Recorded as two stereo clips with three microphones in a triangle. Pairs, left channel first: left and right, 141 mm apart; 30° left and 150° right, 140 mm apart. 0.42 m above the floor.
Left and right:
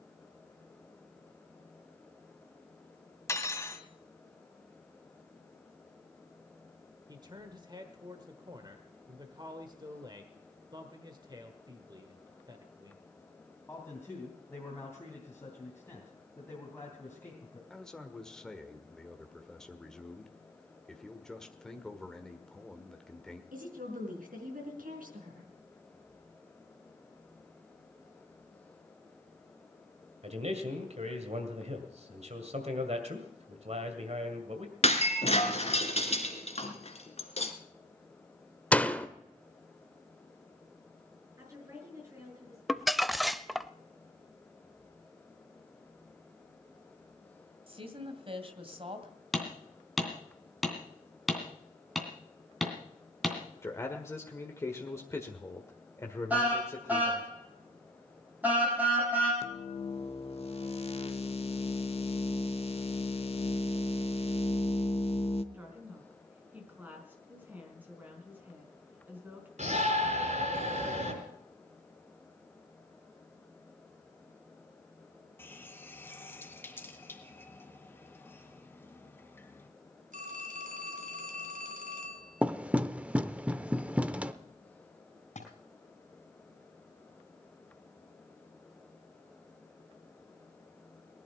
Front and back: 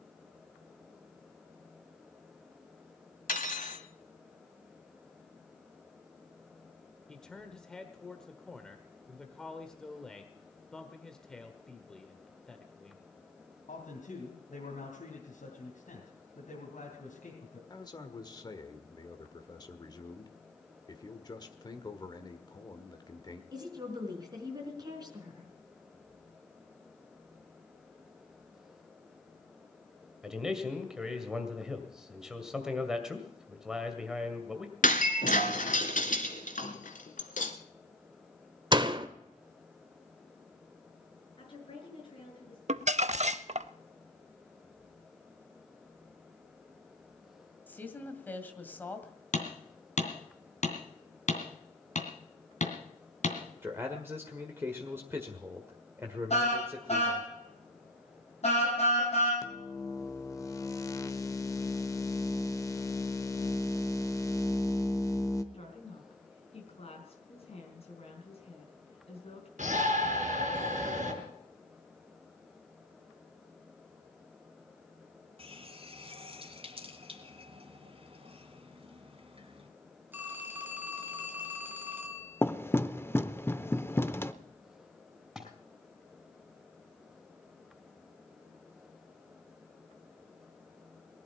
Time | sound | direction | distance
3.3 | cutlery clinking | 20° left | 1.6 m
7.1 | a man speaking | 50° right | 1.3 m
13.7 | a man speaking | 20° left | 3 m
17.7 | a man speaking | 10° left | 1.5 m
23.5 | a woman speaking | 90° right | 4.5 m
30.2 | a man speaking | 65° right | 2 m
34.8 | breaking glass | 50° left | 1.8 m
38.7 | a door slam | 165° left | 0.9 m
41.4 | a woman speaking | 20° right | 7.5 m
42.7 | crumpling | straight behind | 0.5 m
47.7 | a woman speaking | 45° right | 2 m
49.3 | hammering | straight ahead | 2.5 m
53.6 | a man speaking | 150° left | 1.5 m
56.3 | a car horn | 10° right | 8.5 m
59.4 | a microwave | 85° left | 1.0 m
65.5 | a woman speaking | 15° right | 4.5 m
69.6 | a shout | 120° right | 5.5 m
75.4 | a running tap | 165° left | 2 m
80.1 | a phone ringing | 70° right | 3 m
82.4 | knocking | 20° right | 0.6 m
85.3 | a splash | 125° left | 4 m